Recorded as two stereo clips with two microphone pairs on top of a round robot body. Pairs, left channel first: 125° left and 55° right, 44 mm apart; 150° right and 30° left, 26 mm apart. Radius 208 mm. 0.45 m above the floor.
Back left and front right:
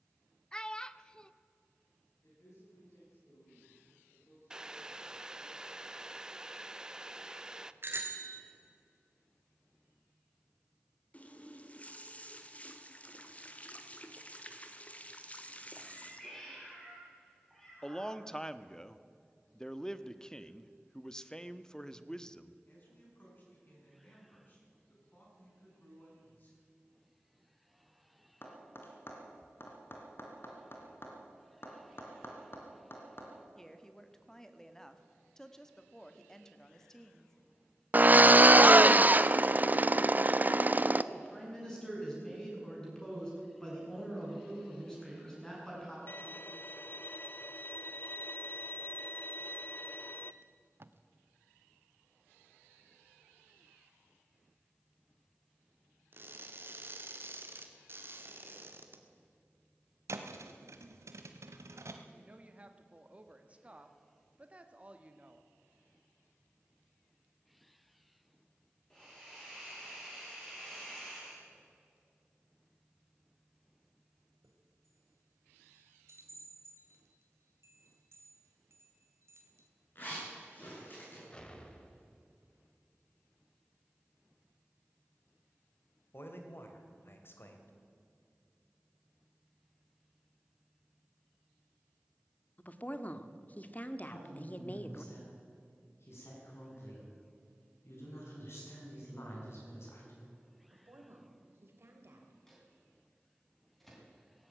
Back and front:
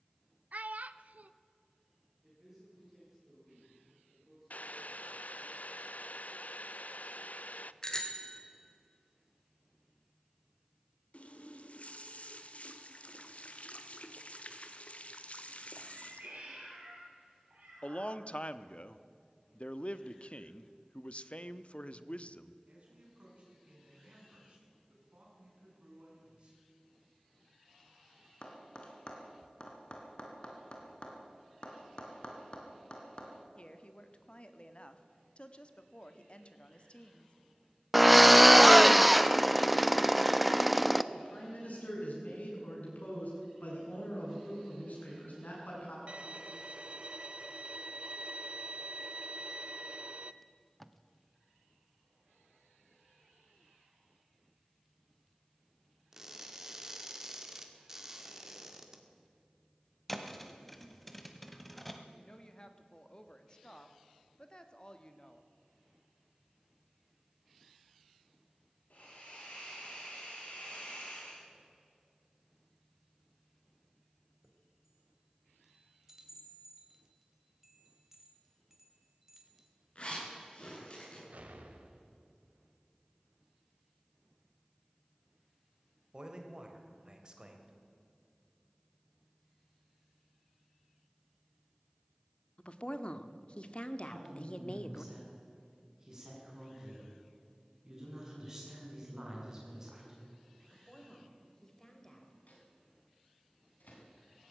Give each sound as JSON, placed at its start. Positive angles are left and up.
{"t": 0.5, "sound": "a child speaking", "azimuth_deg": 50, "distance_m": 0.8}
{"t": 2.2, "sound": "a man speaking", "azimuth_deg": 110, "distance_m": 9.5}
{"t": 4.5, "sound": "boiling", "azimuth_deg": -130, "distance_m": 0.6}
{"t": 7.8, "sound": "a bicycle bell", "azimuth_deg": -90, "distance_m": 2.5}
{"t": 11.1, "sound": "a running tap", "azimuth_deg": 180, "distance_m": 1.6}
{"t": 15.8, "sound": "a cat meowing", "azimuth_deg": 45, "distance_m": 5.5}
{"t": 17.8, "sound": "a man speaking", "azimuth_deg": -165, "distance_m": 1.1}
{"t": 22.7, "sound": "a man speaking", "azimuth_deg": 75, "distance_m": 7.0}
{"t": 28.4, "sound": "tapping", "azimuth_deg": 160, "distance_m": 3.0}
{"t": 33.6, "sound": "a woman speaking", "azimuth_deg": -160, "distance_m": 1.9}
{"t": 37.9, "sound": "a drill", "azimuth_deg": -65, "distance_m": 1.0}
{"t": 41.1, "sound": "a man speaking", "azimuth_deg": -160, "distance_m": 7.5}
{"t": 46.1, "sound": "a violin", "azimuth_deg": 80, "distance_m": 0.5}
{"t": 50.4, "sound": "tape being pulled", "azimuth_deg": -70, "distance_m": 1.0}
{"t": 56.1, "sound": "crushing", "azimuth_deg": -45, "distance_m": 2.5}
{"t": 60.1, "sound": "a thud", "azimuth_deg": -65, "distance_m": 1.3}
{"t": 62.1, "sound": "a woman speaking", "azimuth_deg": -110, "distance_m": 1.8}
{"t": 68.9, "sound": "a hiss", "azimuth_deg": -165, "distance_m": 7.5}
{"t": 74.4, "sound": "a chime", "azimuth_deg": -45, "distance_m": 2.5}
{"t": 80.0, "sound": "a zipper", "azimuth_deg": 165, "distance_m": 10.0}
{"t": 81.3, "sound": "an explosion", "azimuth_deg": 50, "distance_m": 2.0}
{"t": 86.1, "sound": "a man speaking", "azimuth_deg": 90, "distance_m": 3.0}
{"t": 92.6, "sound": "a woman speaking", "azimuth_deg": 175, "distance_m": 1.4}
{"t": 94.0, "sound": "a woman speaking", "azimuth_deg": 100, "distance_m": 7.0}
{"t": 100.6, "sound": "a woman speaking", "azimuth_deg": -85, "distance_m": 3.5}
{"t": 102.5, "sound": "a microwave", "azimuth_deg": -155, "distance_m": 4.5}